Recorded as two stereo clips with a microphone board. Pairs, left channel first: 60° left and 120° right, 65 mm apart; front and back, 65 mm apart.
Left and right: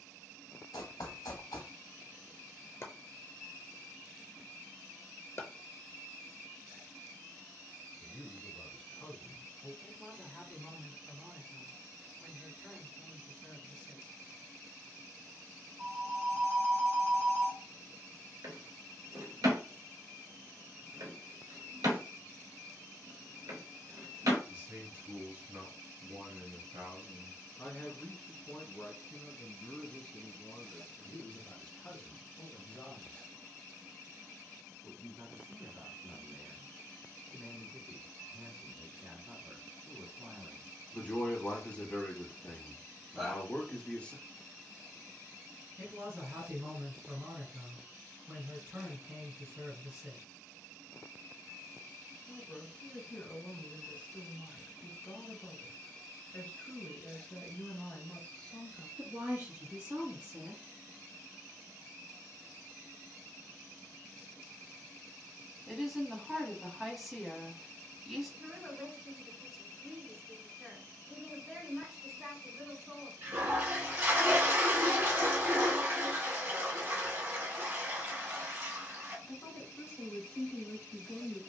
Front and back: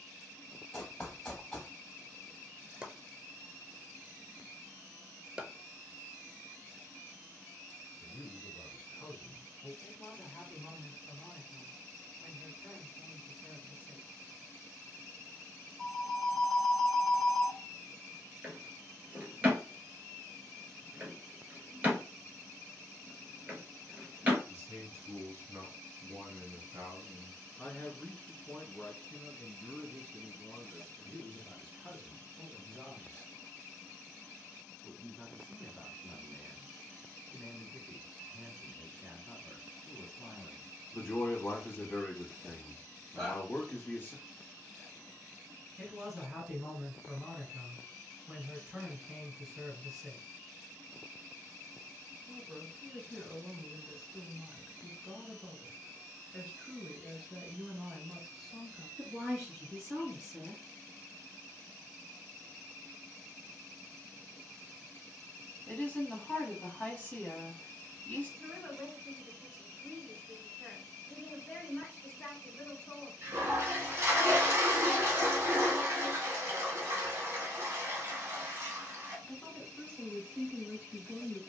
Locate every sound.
0.7 s running footsteps: 65° left, 1.2 m
2.8 s chopping: 105° left, 0.6 m
8.0 s a man speaking: 10° left, 2.0 m
9.8 s a man speaking: straight ahead, 1.7 m
15.8 s a phone ringing: 85° right, 1.3 m
18.4 s a drawer: 110° right, 1.2 m
24.5 s a man speaking: 130° right, 1.7 m
27.6 s a man speaking: 75° left, 1.8 m
31.0 s a man speaking: 70° left, 1.0 m
34.8 s a man speaking: 85° right, 1.7 m
40.9 s a man speaking: 5° left, 1.2 m
43.1 s a shout: 55° right, 1.7 m
45.8 s a man speaking: 95° right, 1.9 m
52.3 s a woman speaking: 85° left, 1.0 m
59.0 s a woman speaking: 100° right, 1.9 m
65.7 s a woman speaking: 35° right, 1.1 m
68.4 s a woman speaking: 35° right, 1.5 m
73.2 s a toilet flushing: 150° right, 1.1 m
79.3 s a woman speaking: 55° left, 1.4 m